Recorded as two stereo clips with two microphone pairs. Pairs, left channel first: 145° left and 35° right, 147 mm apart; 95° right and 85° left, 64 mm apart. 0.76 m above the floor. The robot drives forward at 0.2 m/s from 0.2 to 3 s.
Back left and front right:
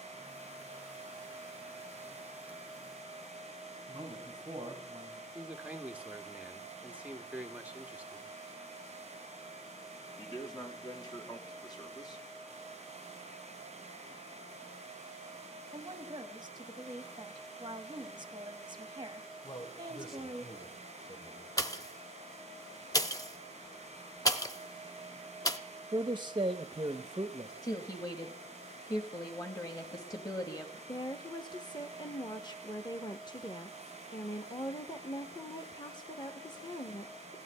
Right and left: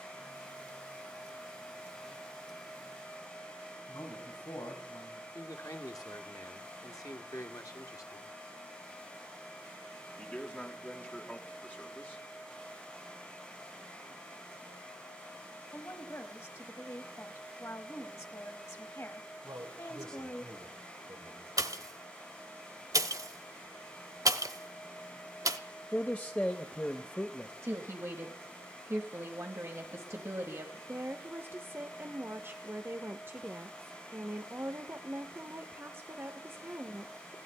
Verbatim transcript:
moment before. Um, he was a kindly sort of man and seemed very much interested. He dares not venture out to the surface. And one grows to the belief that while women's glory is her hair, well, man's glory... Further stay appearing fruitless. Still he waited, fearfully wondering at the stability of... There he was to sit and watch where they went to dance, and in order that nothing might pass without his hearing it,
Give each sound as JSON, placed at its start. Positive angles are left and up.
{"t": 3.9, "sound": "a man speaking", "azimuth_deg": -90, "distance_m": 3.5}
{"t": 5.3, "sound": "a man speaking", "azimuth_deg": -115, "distance_m": 1.1}
{"t": 10.2, "sound": "a man speaking", "azimuth_deg": -155, "distance_m": 1.9}
{"t": 15.7, "sound": "a woman speaking", "azimuth_deg": -80, "distance_m": 1.4}
{"t": 19.4, "sound": "a man speaking", "azimuth_deg": 95, "distance_m": 3.5}
{"t": 21.6, "sound": "a pop", "azimuth_deg": 85, "distance_m": 0.7}
{"t": 25.9, "sound": "a man speaking", "azimuth_deg": -55, "distance_m": 0.6}
{"t": 27.6, "sound": "a woman speaking", "azimuth_deg": 95, "distance_m": 1.2}
{"t": 30.9, "sound": "a woman speaking", "azimuth_deg": 110, "distance_m": 0.8}